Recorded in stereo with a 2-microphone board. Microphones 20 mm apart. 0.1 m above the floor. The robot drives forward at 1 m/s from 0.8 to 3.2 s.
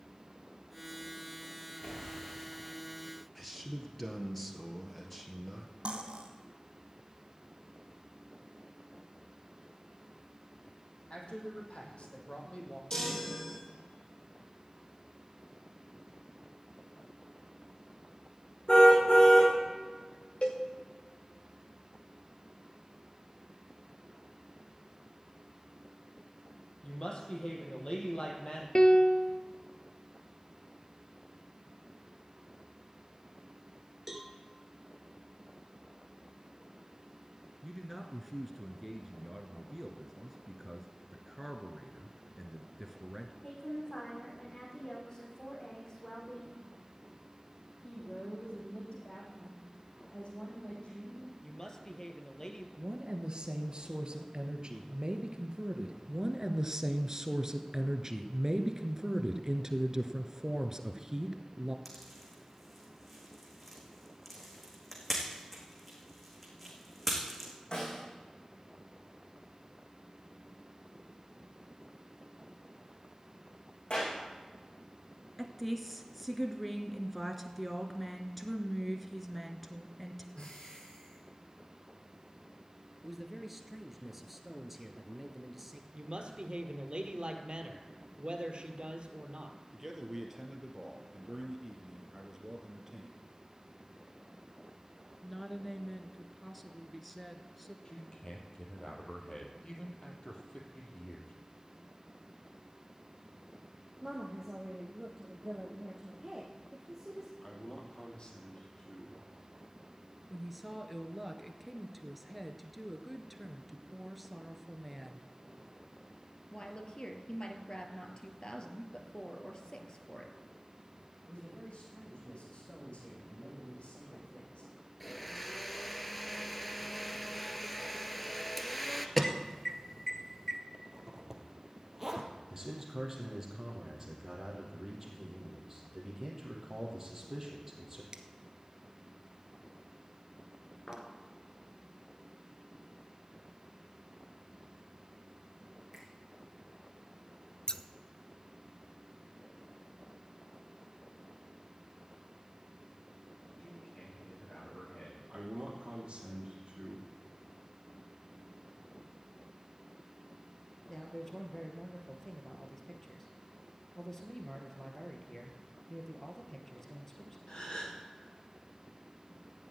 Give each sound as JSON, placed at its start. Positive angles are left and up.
{"t": 1.8, "sound": "an explosion", "side_deg": 60, "distance_m": 6.5}
{"t": 3.4, "sound": "a man speaking", "side_deg": 15, "distance_m": 1.6}
{"t": 5.8, "sound": "cutlery clinking", "side_deg": -60, "distance_m": 2.0}
{"t": 11.1, "sound": "a man speaking", "side_deg": 70, "distance_m": 3.0}
{"t": 12.9, "sound": "a chime", "side_deg": 40, "distance_m": 4.0}
{"t": 18.7, "sound": "a car horn", "side_deg": 50, "distance_m": 4.0}
{"t": 20.4, "sound": "a cowbell", "side_deg": 55, "distance_m": 2.5}
{"t": 26.8, "sound": "a woman speaking", "side_deg": 45, "distance_m": 3.5}
{"t": 28.8, "sound": "a piano", "side_deg": 40, "distance_m": 0.5}
{"t": 34.1, "sound": "a cowbell", "side_deg": -10, "distance_m": 1.9}
{"t": 37.6, "sound": "a man speaking", "side_deg": 0, "distance_m": 1.2}
{"t": 43.4, "sound": "a woman speaking", "side_deg": 45, "distance_m": 7.0}
{"t": 47.8, "sound": "a woman speaking", "side_deg": 65, "distance_m": 4.5}
{"t": 51.4, "sound": "a woman speaking", "side_deg": 30, "distance_m": 1.9}
{"t": 52.8, "sound": "a woman speaking", "side_deg": -45, "distance_m": 1.8}
{"t": 56.1, "sound": "a woman speaking", "side_deg": -25, "distance_m": 1.1}
{"t": 61.9, "sound": "a pop", "side_deg": 5, "distance_m": 4.0}
{"t": 67.7, "sound": "a snare drum", "side_deg": 55, "distance_m": 6.5}
{"t": 73.9, "sound": "a clap", "side_deg": 55, "distance_m": 7.5}
{"t": 75.4, "sound": "a woman speaking", "side_deg": 5, "distance_m": 1.2}
{"t": 80.3, "sound": "breathing", "side_deg": 55, "distance_m": 3.5}
{"t": 83.0, "sound": "a man speaking", "side_deg": -10, "distance_m": 1.6}
{"t": 85.9, "sound": "a woman speaking", "side_deg": -55, "distance_m": 2.0}
{"t": 89.7, "sound": "a man speaking", "side_deg": -15, "distance_m": 2.5}
{"t": 95.2, "sound": "a woman speaking", "side_deg": 5, "distance_m": 1.1}
{"t": 97.8, "sound": "a man speaking", "side_deg": 45, "distance_m": 2.5}
{"t": 104.0, "sound": "a woman speaking", "side_deg": -15, "distance_m": 2.5}
{"t": 107.4, "sound": "a man speaking", "side_deg": 45, "distance_m": 4.0}
{"t": 110.3, "sound": "a woman speaking", "side_deg": 0, "distance_m": 1.3}
{"t": 116.5, "sound": "a woman speaking", "side_deg": 45, "distance_m": 2.5}
{"t": 121.3, "sound": "a man speaking", "side_deg": 70, "distance_m": 5.0}
{"t": 125.0, "sound": "a blender", "side_deg": 5, "distance_m": 1.4}
{"t": 129.2, "sound": "an alarm", "side_deg": 15, "distance_m": 1.7}
{"t": 130.7, "sound": "a zipper", "side_deg": -20, "distance_m": 2.5}
{"t": 132.5, "sound": "a man speaking", "side_deg": -20, "distance_m": 4.0}
{"t": 138.1, "sound": "a finger snap", "side_deg": -30, "distance_m": 1.6}
{"t": 140.9, "sound": "a thud", "side_deg": 35, "distance_m": 7.5}
{"t": 145.9, "sound": "a finger snap", "side_deg": -15, "distance_m": 4.5}
{"t": 147.7, "sound": "scissors", "side_deg": 35, "distance_m": 0.6}
{"t": 153.6, "sound": "a man speaking", "side_deg": 70, "distance_m": 8.0}
{"t": 155.3, "sound": "a man speaking", "side_deg": -45, "distance_m": 3.5}
{"t": 160.9, "sound": "a man speaking", "side_deg": 25, "distance_m": 2.0}
{"t": 167.5, "sound": "a gasp", "side_deg": 70, "distance_m": 6.5}